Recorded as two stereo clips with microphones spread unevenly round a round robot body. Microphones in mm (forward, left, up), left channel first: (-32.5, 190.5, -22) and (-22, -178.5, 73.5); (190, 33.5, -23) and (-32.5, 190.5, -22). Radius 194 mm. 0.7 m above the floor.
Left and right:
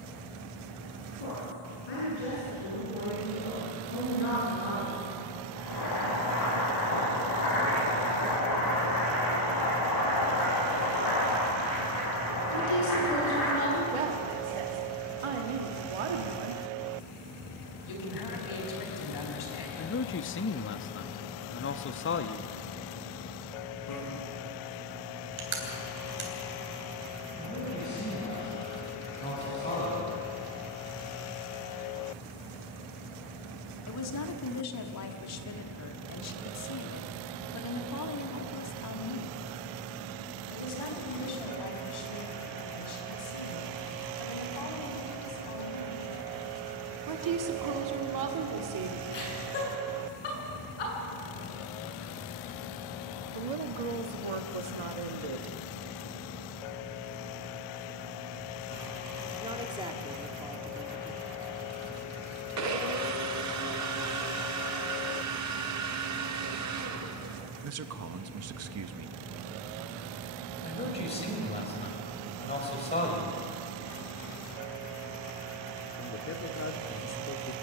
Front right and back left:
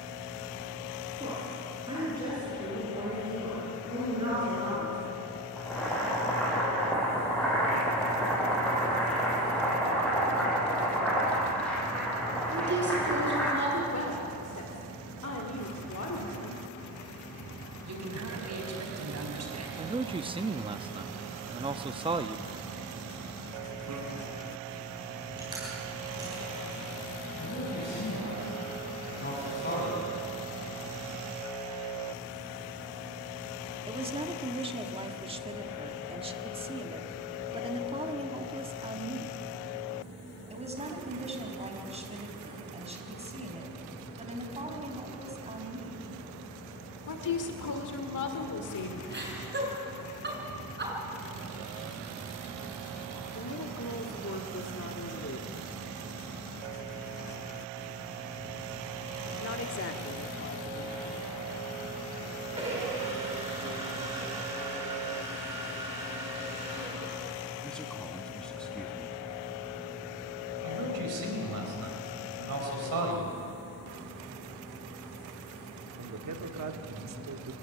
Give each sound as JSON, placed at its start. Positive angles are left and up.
{"t": 1.2, "sound": "a woman speaking", "azimuth_deg": 70, "distance_m": 7.5}
{"t": 5.6, "sound": "boiling", "azimuth_deg": 50, "distance_m": 8.0}
{"t": 12.5, "sound": "a woman speaking", "azimuth_deg": 95, "distance_m": 8.5}
{"t": 13.9, "sound": "a woman speaking", "azimuth_deg": -85, "distance_m": 1.7}
{"t": 17.9, "sound": "a man speaking", "azimuth_deg": 125, "distance_m": 5.0}
{"t": 19.8, "sound": "a man speaking", "azimuth_deg": 80, "distance_m": 0.7}
{"t": 23.9, "sound": "a bicycle bell", "azimuth_deg": 130, "distance_m": 5.0}
{"t": 25.4, "sound": "crushing", "azimuth_deg": -140, "distance_m": 4.0}
{"t": 27.4, "sound": "a man speaking", "azimuth_deg": 15, "distance_m": 5.0}
{"t": 33.9, "sound": "a woman speaking", "azimuth_deg": 80, "distance_m": 1.7}
{"t": 40.5, "sound": "a woman speaking", "azimuth_deg": 80, "distance_m": 4.5}
{"t": 47.1, "sound": "a woman speaking", "azimuth_deg": -45, "distance_m": 1.7}
{"t": 49.1, "sound": "laughter", "azimuth_deg": 95, "distance_m": 8.0}
{"t": 53.3, "sound": "a woman speaking", "azimuth_deg": -80, "distance_m": 1.5}
{"t": 59.4, "sound": "a woman speaking", "azimuth_deg": -5, "distance_m": 1.5}
{"t": 62.6, "sound": "a blender", "azimuth_deg": -140, "distance_m": 1.6}
{"t": 67.6, "sound": "a man speaking", "azimuth_deg": -115, "distance_m": 0.8}
{"t": 70.6, "sound": "a man speaking", "azimuth_deg": 160, "distance_m": 4.0}
{"t": 76.0, "sound": "a man speaking", "azimuth_deg": 140, "distance_m": 1.6}